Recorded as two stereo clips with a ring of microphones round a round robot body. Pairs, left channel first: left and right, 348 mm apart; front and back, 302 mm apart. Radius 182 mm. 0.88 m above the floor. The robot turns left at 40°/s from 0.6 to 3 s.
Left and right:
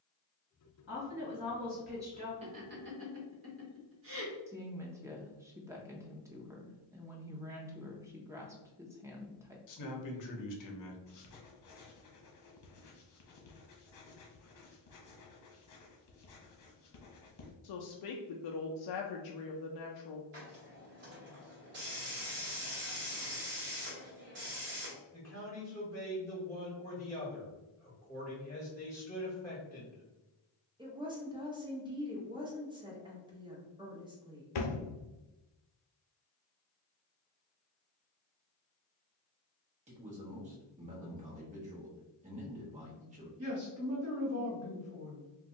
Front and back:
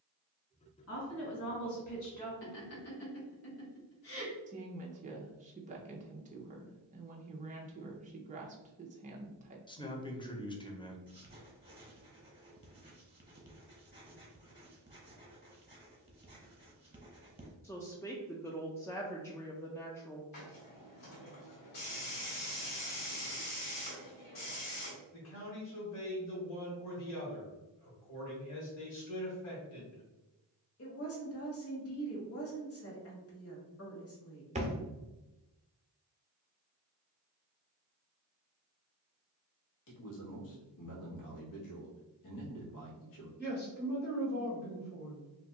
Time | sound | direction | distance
0.9 | a woman speaking | 35° left | 1.9 m
2.4 | laughter | 20° right | 1.3 m
4.5 | a woman speaking | 160° right | 0.5 m
9.7 | a man speaking | 75° left | 0.9 m
11.1 | writing | 110° left | 1.2 m
17.6 | a woman speaking | 80° left | 0.5 m
20.3 | a hiss | 30° right | 1.3 m
25.1 | a man speaking | 10° left | 1.6 m
30.8 | a woman speaking | 15° right | 1.2 m
34.5 | a thud | 115° left | 0.8 m
39.9 | a man speaking | 20° right | 1.1 m
43.4 | a man speaking | 50° right | 1.6 m